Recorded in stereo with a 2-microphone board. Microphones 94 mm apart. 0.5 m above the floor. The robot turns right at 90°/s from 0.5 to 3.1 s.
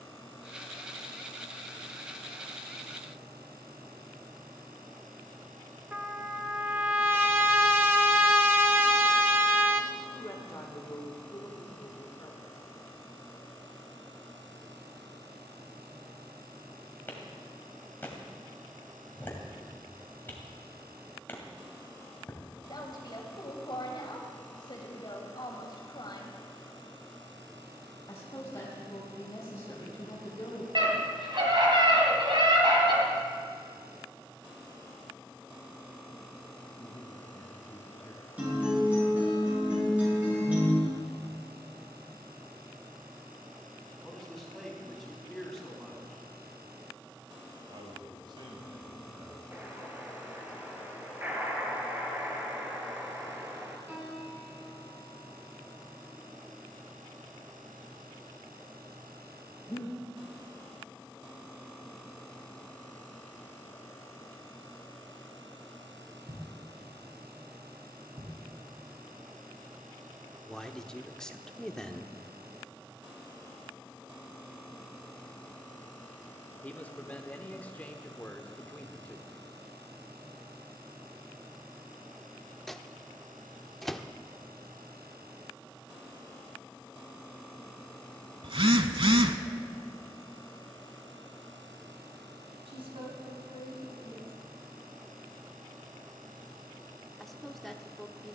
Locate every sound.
5.9 s a trumpet: 15° right (ahead or behind), 1.2 m
10.1 s a woman speaking: 30° left (ahead or behind), 1.7 m
17.1 s a clap: 20° left (ahead or behind), 2.5 m
22.7 s a woman speaking: 50° left (ahead or behind), 2.5 m
28.1 s a woman speaking: 30° left (ahead or behind), 3 m
30.8 s a scream: 60° right (ahead or behind), 4 m
36.8 s a man speaking: 5° right (ahead or behind), 4.5 m
38.4 s a guitar: 15° right (ahead or behind), 7.5 m
44.0 s a man speaking: 5° left (ahead or behind), 4 m
47.7 s a man speaking: 55° right (ahead or behind), 3 m
49.5 s an explosion: 20° right (ahead or behind), 2.5 m
53.9 s a piano: 20° right (ahead or behind), 3.5 m
59.7 s breathing: 20° left (ahead or behind), 7 m
66.3 s a thud: 85° right, 4 m
70.5 s a man speaking: 10° left (ahead or behind), 1.0 m
76.6 s a man speaking: 15° left (ahead or behind), 1.3 m
82.7 s a microwave: 5° left (ahead or behind), 0.6 m
88.4 s a phone buzzing: 70° right (ahead or behind), 0.8 m
92.7 s a woman speaking: 75° right (ahead or behind), 3.5 m
97.2 s a woman speaking: 5° left (ahead or behind), 0.9 m